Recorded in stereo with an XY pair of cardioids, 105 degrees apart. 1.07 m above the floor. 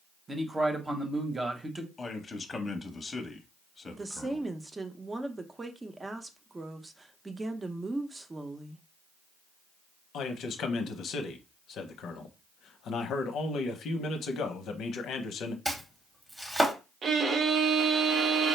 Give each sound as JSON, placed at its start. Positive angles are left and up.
{"t": 0.3, "sound": "a man speaking", "azimuth_deg": -25, "distance_m": 1.0}
{"t": 2.0, "sound": "a man speaking", "azimuth_deg": 30, "distance_m": 0.8}
{"t": 3.9, "sound": "a woman speaking", "azimuth_deg": -20, "distance_m": 0.7}
{"t": 10.1, "sound": "a man speaking", "azimuth_deg": 70, "distance_m": 0.7}
{"t": 15.7, "sound": "chopping", "azimuth_deg": -10, "distance_m": 1.0}
{"t": 17.0, "sound": "a violin", "azimuth_deg": -50, "distance_m": 0.8}